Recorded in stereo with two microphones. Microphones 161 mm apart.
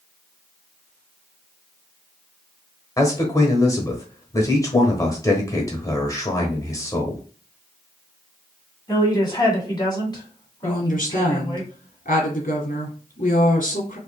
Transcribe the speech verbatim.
As for Queen Elizabeth, let each one of us dedicate to her a shrine in his soul. He'll eat his head if he doesn't. You understand, apparently. Added the governor. We are so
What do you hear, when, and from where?
3.0 s a man speaking: 20° left (ahead or behind), 1.1 m
8.9 s a woman speaking: 25° left (ahead or behind), 2 m
10.6 s a woman speaking: 60° left (ahead or behind), 2 m